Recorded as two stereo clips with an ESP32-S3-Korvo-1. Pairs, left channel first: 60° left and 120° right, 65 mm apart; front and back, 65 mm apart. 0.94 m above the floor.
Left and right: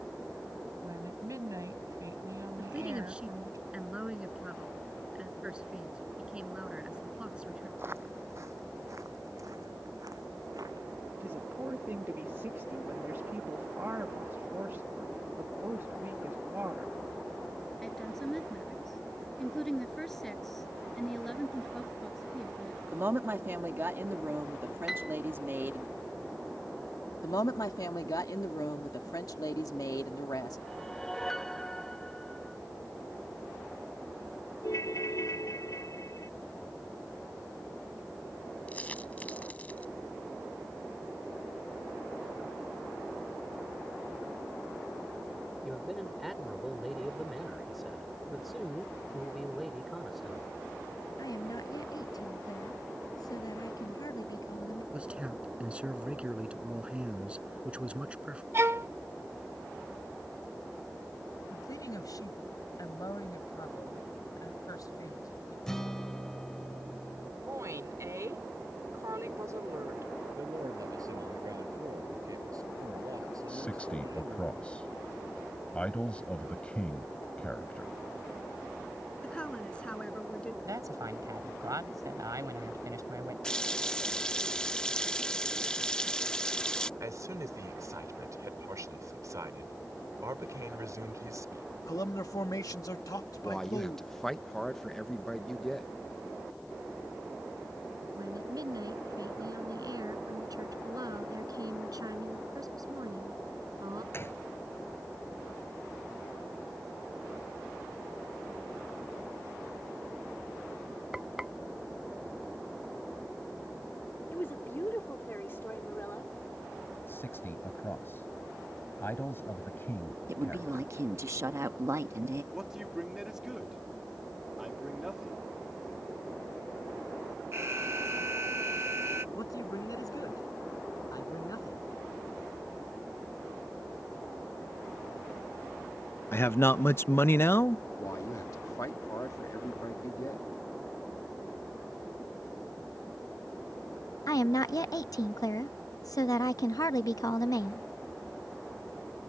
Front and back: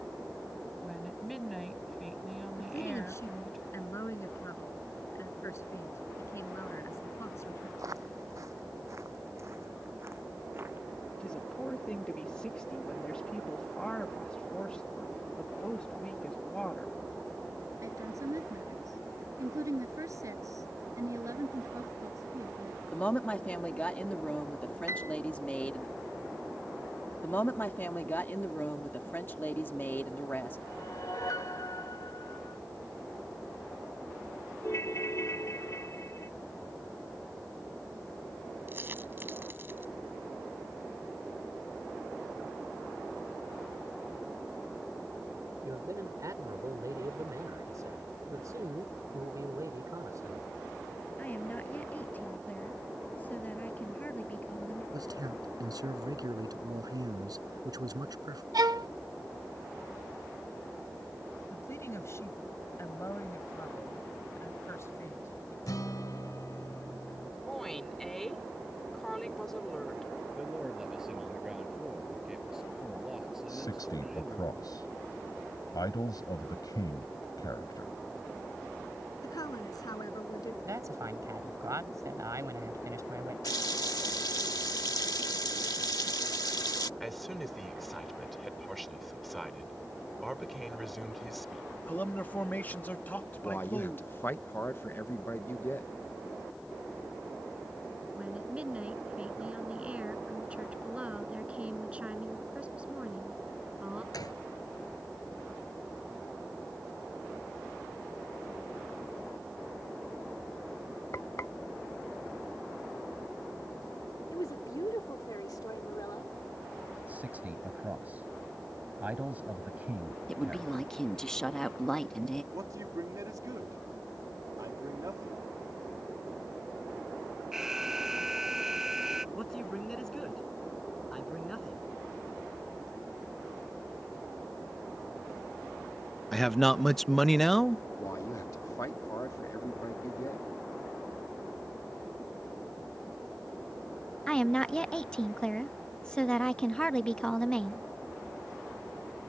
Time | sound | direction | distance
0.8 | a woman speaking | 90° right | ?
2.6 | a woman speaking | 45° right | ?
7.8 | footsteps | 170° right | ?
11.2 | a woman speaking | 75° right | ?
17.8 | a woman speaking | 145° left | ?
22.9 | a woman speaking | 70° right | ?
24.9 | a piano | 160° left | ?
27.2 | a woman speaking | 55° left | ?
30.7 | a whoosh | 20° right | ?
34.6 | a ringtone | 35° left | ?
38.7 | a dropped coin | 125° left | ?
45.6 | a man speaking | 150° left | ?
51.2 | a woman speaking | 60° left | ?
54.9 | a man speaking | 165° left | ?
58.5 | a violin | 170° right | ?
61.5 | a woman speaking | 45° left | ?
65.7 | a guitar | 25° right | ?
67.4 | a woman speaking | 85° right | ?
70.4 | a man speaking | 100° right | ?
73.5 | a man speaking | 15° right | ?
79.2 | a woman speaking | 15° right | ?
80.7 | a man speaking | 150° right | ?
83.4 | a running tap | 15° right | ?
87.0 | a man speaking | 90° right | ?
91.9 | a man speaking | 55° left | ?
93.4 | a man speaking | 20° right | ?
98.2 | a woman speaking | 110° right | ?
104.1 | a gunshot | 10° left | ?
111.1 | frying | 40° right | ?
114.3 | a woman speaking | 5° left | ?
117.1 | a man speaking | 115° left | ?
120.3 | a woman speaking | 85° right | ?
122.5 | a man speaking | 160° left | ?
127.5 | an alarm | 105° right | ?
129.3 | a man speaking | 80° left | ?
136.3 | a man speaking | 80° left | ?
138.0 | a man speaking | 30° left | ?
144.3 | a woman speaking | 75° left | ?